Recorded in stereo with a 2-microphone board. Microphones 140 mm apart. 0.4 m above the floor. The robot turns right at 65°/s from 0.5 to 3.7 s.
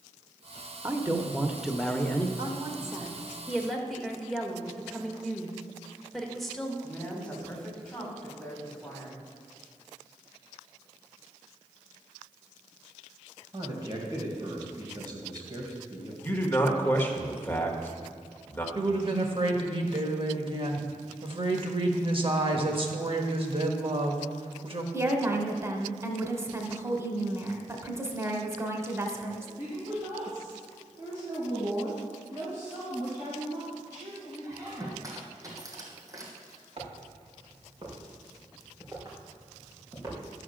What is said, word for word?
I don't want to marry any... On one side, he had left the earth yellow with the coming noon, but it was still... Man, a perfect trump, declared the squire. I objected at first because of the scarcity. You do not question the fact. Not... He would have been afraid to meet Daylight again, afraid to read in his eyes that story of his dead love. Which Pierre dined with them and would have spent the whole evening there, but Princess Mary was going to Vespers.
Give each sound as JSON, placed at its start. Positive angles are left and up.
{"t": 0.8, "sound": "a man speaking", "side_deg": -25, "distance_m": 0.8}
{"t": 2.4, "sound": "a woman speaking", "azimuth_deg": -85, "distance_m": 1.5}
{"t": 6.8, "sound": "a man speaking", "side_deg": 10, "distance_m": 3.0}
{"t": 13.5, "sound": "a man speaking", "side_deg": -30, "distance_m": 2.0}
{"t": 16.2, "sound": "a man speaking", "side_deg": 15, "distance_m": 1.3}
{"t": 18.8, "sound": "a woman speaking", "side_deg": -40, "distance_m": 1.3}
{"t": 24.9, "sound": "a woman speaking", "side_deg": -20, "distance_m": 1.2}
{"t": 29.6, "sound": "a woman speaking", "side_deg": -20, "distance_m": 2.5}
{"t": 34.4, "sound": "a squeak", "side_deg": -25, "distance_m": 2.0}
{"t": 36.8, "sound": "footsteps", "side_deg": -45, "distance_m": 4.0}